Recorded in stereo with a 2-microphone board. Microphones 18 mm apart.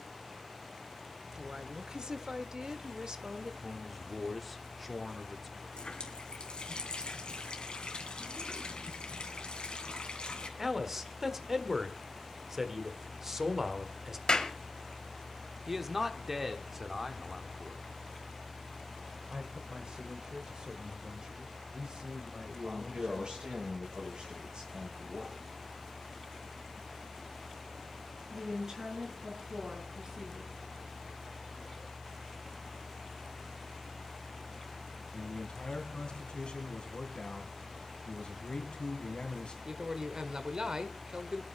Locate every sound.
1.4 s a woman speaking: 40° right (ahead or behind), 0.9 m
3.6 s a man speaking: centre (ahead or behind), 1.1 m
5.8 s a running tap: 70° left (ahead or behind), 3 m
10.6 s a man speaking: 15° right (ahead or behind), 1.5 m
14.3 s a clap: 50° left (ahead or behind), 2 m
15.7 s a man speaking: 10° right (ahead or behind), 1.2 m
19.3 s a man speaking: 55° right (ahead or behind), 1.5 m
22.5 s a man speaking: 65° right (ahead or behind), 8.5 m
28.3 s a woman speaking: 40° right (ahead or behind), 5.5 m
35.1 s a man speaking: 75° left (ahead or behind), 4 m
39.6 s a man speaking: 45° right (ahead or behind), 1.3 m